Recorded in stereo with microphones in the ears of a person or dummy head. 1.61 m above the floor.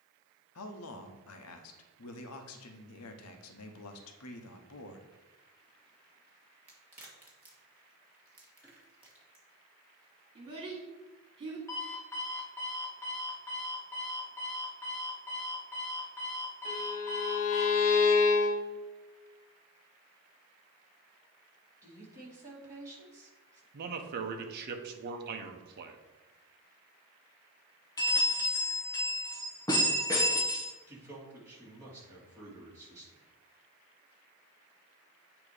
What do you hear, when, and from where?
0.6 s a man speaking: 80° left, 0.9 m
6.7 s a crack: 15° right (ahead or behind), 2 m
10.3 s a child speaking: 25° right (ahead or behind), 2 m
11.7 s an alarm clock: 10° left (ahead or behind), 0.9 m
16.6 s a violin: 75° left (ahead or behind), 1.3 m
21.8 s a woman speaking: 20° right (ahead or behind), 2.5 m
23.7 s a man speaking: 60° right (ahead or behind), 1.0 m
28.0 s a bell: 15° left (ahead or behind), 1.0 m
30.9 s a man speaking: 20° right (ahead or behind), 2.5 m